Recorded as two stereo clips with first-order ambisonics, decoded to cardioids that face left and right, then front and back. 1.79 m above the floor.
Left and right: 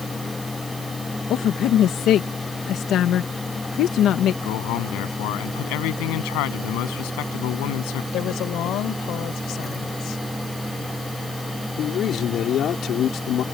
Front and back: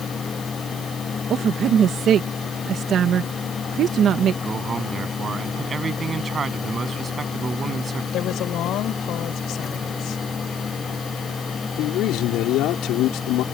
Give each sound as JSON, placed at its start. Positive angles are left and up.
{"t": 1.3, "sound": "a woman speaking", "azimuth_deg": 130}
{"t": 4.4, "sound": "a man speaking", "azimuth_deg": 110}
{"t": 8.1, "sound": "a woman speaking", "azimuth_deg": 45}
{"t": 11.8, "sound": "a man speaking", "azimuth_deg": 40}